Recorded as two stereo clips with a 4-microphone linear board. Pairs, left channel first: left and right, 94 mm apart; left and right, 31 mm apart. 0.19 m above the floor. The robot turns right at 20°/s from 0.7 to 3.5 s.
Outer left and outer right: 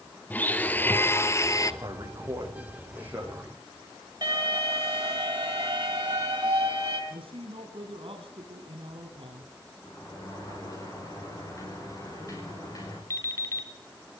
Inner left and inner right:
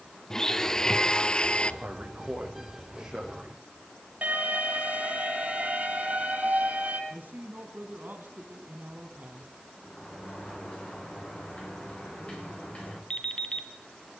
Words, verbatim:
I recoiled, shuddering. I see no further obstacle in our path.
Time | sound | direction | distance
0.3 | a blender | 20° left (ahead or behind) | 1.2 m
1.8 | a man speaking | 40° right (ahead or behind) | 8 m
4.2 | an alarm | 45° right (ahead or behind) | 5.5 m
7.1 | a man speaking | 65° right (ahead or behind) | 5 m
9.8 | a sliding door | 35° left (ahead or behind) | 9 m
13.1 | an alarm clock | 30° left (ahead or behind) | 3 m